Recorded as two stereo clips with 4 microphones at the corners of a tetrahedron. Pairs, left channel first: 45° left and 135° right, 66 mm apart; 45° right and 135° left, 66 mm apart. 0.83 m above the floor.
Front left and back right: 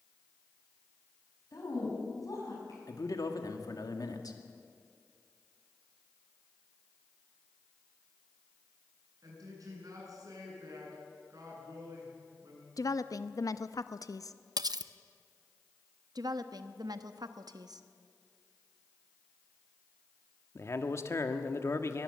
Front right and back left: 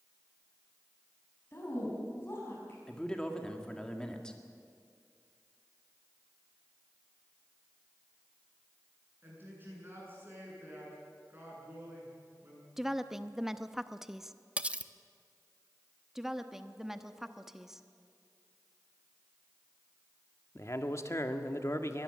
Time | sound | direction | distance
1.5 | a woman speaking | 10° left | 5.5 m
2.9 | a man speaking | 30° left | 2.0 m
9.2 | a woman speaking | 165° right | 8.5 m
12.8 | a woman speaking | 50° left | 0.6 m
14.6 | cutlery clinking | 155° right | 0.6 m
16.1 | a woman speaking | 140° right | 0.9 m
20.6 | a man speaking | straight ahead | 1.3 m